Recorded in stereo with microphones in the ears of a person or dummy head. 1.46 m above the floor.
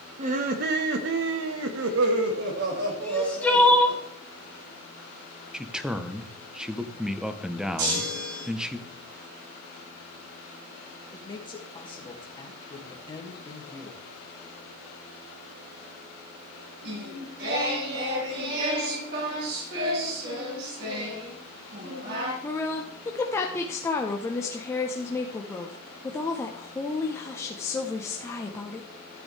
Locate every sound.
0.2 s laughter: 40° right (ahead or behind), 1.6 m; by 4.0 s 50° right (ahead or behind), 3.5 m
3.0 s crying: 10° left (ahead or behind), 2.5 m
5.5 s a man speaking: 5° right (ahead or behind), 0.9 m
7.8 s a chime: 75° right (ahead or behind), 7.5 m
11.1 s a man speaking: 25° left (ahead or behind), 2.5 m
16.8 s singing: 60° right (ahead or behind), 4.5 m
22.4 s a woman speaking: 15° left (ahead or behind), 1.0 m